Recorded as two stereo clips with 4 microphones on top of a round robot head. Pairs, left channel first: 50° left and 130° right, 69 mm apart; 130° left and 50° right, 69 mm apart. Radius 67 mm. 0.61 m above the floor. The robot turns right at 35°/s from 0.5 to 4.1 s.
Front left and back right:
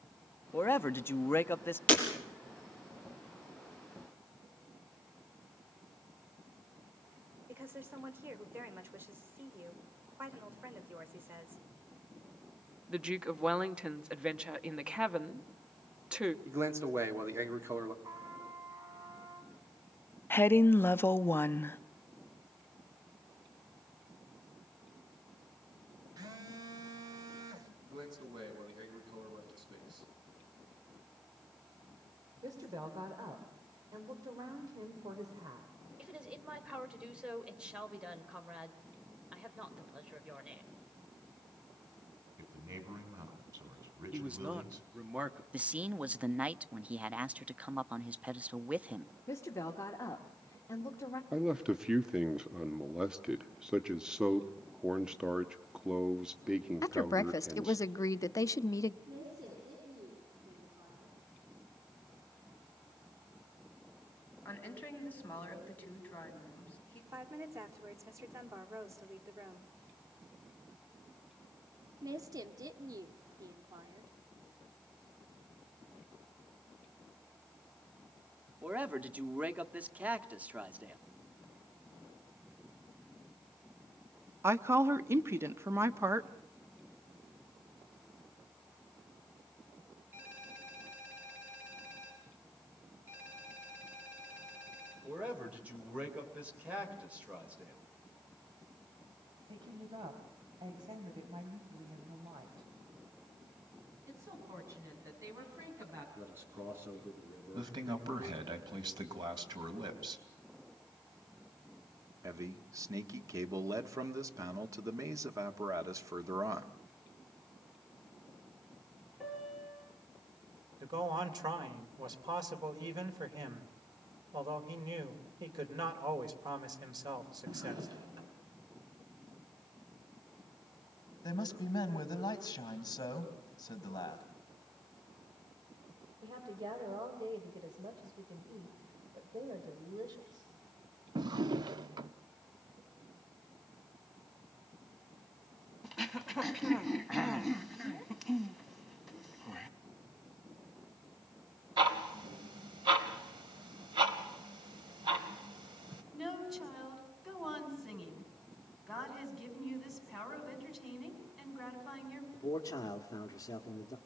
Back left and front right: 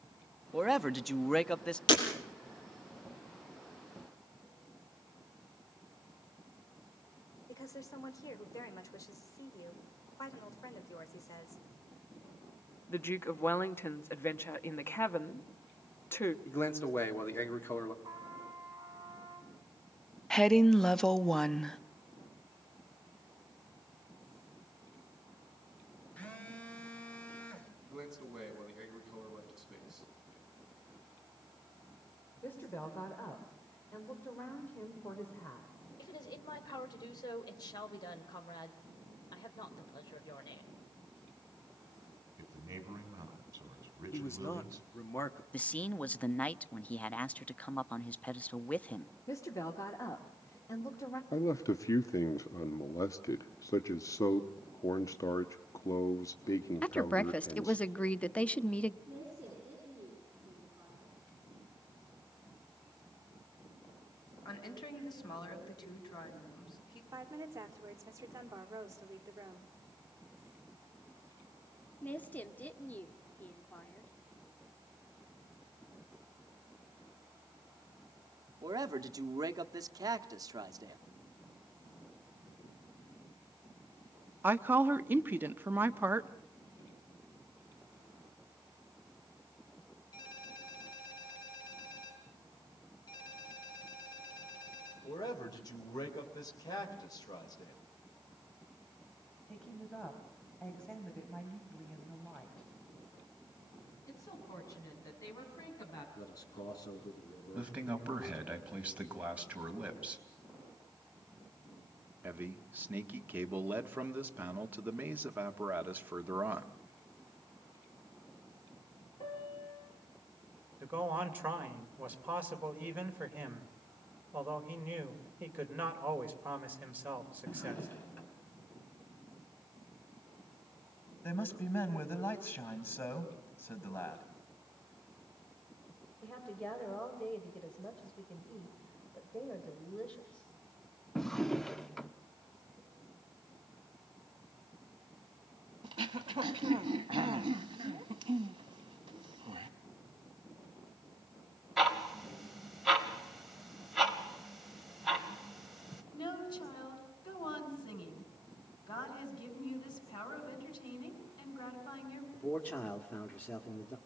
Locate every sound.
0.5 s a man speaking: 25° left, 0.6 m; by 1.8 s 70° left, 0.6 m
1.9 s breaking glass: 120° left, 4.5 m; by 2.0 s 125° left, 4.5 m
7.5 s a woman speaking: 170° left, 2.5 m
12.9 s a woman speaking: 160° left, 1.2 m
16.4 s a man speaking: 175° right, 1.9 m
18.0 s a trumpet: 90° right, 6.5 m
20.3 s a woman speaking: 55° left, 0.7 m
26.2 s a phone buzzing: 155° right, 1.6 m
27.8 s a man speaking: 130° right, 6 m
32.4 s a woman speaking: 165° right, 3 m
36.0 s a woman speaking: 150° left, 3 m
42.4 s a man speaking: 95° right, 4.5 m
44.1 s a man speaking: 160° left, 1.4 m
45.5 s a man speaking: straight behind, 0.6 m
49.3 s a woman speaking: 95° left, 1.8 m
51.3 s a man speaking: 150° left, 0.9 m
56.8 s a woman speaking: 65° left, 0.8 m
59.1 s a woman speaking: 105° right, 9 m
64.5 s a woman speaking: 115° left, 4.5 m
67.1 s a woman speaking: 90° right, 2.5 m
72.0 s a woman speaking: 160° right, 1.2 m
78.6 s a man speaking: 65° right, 1.1 m
84.4 s a woman speaking: 95° right, 0.9 m
90.1 s a ringtone: 165° left, 9 m
95.0 s a man speaking: 160° left, 3.5 m
99.5 s a woman speaking: 150° right, 3.5 m
104.1 s a woman speaking: straight behind, 6 m
106.2 s a man speaking: 165° left, 6.5 m
107.5 s a man speaking: 120° right, 3.5 m
112.2 s a man speaking: 105° right, 1.1 m
119.2 s a piano: 150° left, 7.5 m
120.8 s a man speaking: 110° right, 2.5 m
127.5 s a drawer: 160° right, 3 m
131.2 s a man speaking: 80° left, 3.5 m
136.2 s a woman speaking: 155° right, 3 m
141.2 s a drawer: 145° right, 0.6 m
145.8 s throat clearing: 45° right, 0.6 m
151.8 s ticking: 135° right, 2.5 m
156.1 s a woman speaking: 140° left, 7 m
162.3 s a man speaking: 70° left, 1.6 m